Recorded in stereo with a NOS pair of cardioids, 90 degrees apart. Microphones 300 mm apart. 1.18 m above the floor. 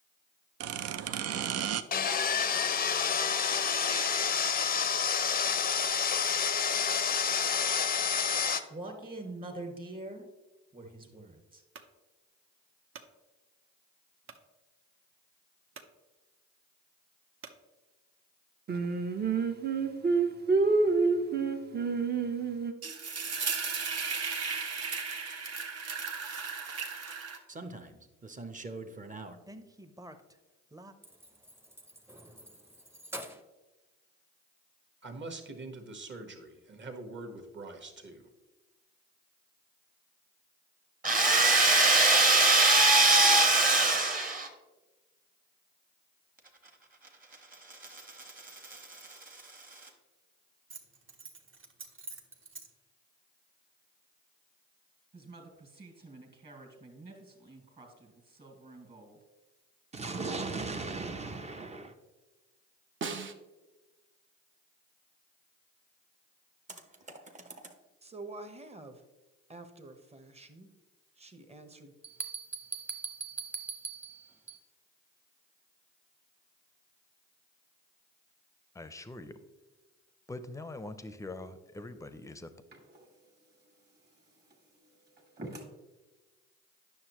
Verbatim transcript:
"Walk in, mother dear," were his words. Sometimes the sun showed for an hour. Then he barked loud. I must get into the surgery and have a word with Bryce, too. His mother precedes him in a carriage magnificently encrusted with silver and gold. "So I have, after a fashion," she answered. "I assure you. But now I want to hear how everybody is at the..."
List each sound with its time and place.
0.6 s a squeak: 55° right, 0.5 m
1.9 s sawing: 30° left, 0.6 m
8.7 s a man speaking: 30° right, 1.9 m
11.8 s a clunk: 50° right, 0.8 m
18.7 s singing: 35° right, 0.8 m
22.8 s frying: 60° right, 1.1 m
27.5 s a man speaking: 25° right, 0.9 m
29.5 s a man speaking: 10° right, 0.8 m
31.0 s keys jangling: 10° right, 0.7 m
35.0 s a man speaking: 40° right, 1.4 m
41.0 s a drill: 30° right, 1.2 m
46.4 s a dropped coin: 30° right, 1.5 m
50.7 s keys jangling: 45° right, 1.2 m
55.1 s a woman speaking: 35° right, 2 m
59.9 s an explosion: 25° right, 0.6 m
63.0 s a snare drum: 45° right, 0.7 m
66.7 s typing on a keyboard: 25° right, 0.9 m
68.0 s a woman speaking: 20° right, 1.0 m
72.0 s a bell: 5° right, 0.8 m
78.8 s a man speaking: 10° left, 0.6 m
82.7 s a door slam: 35° right, 1.7 m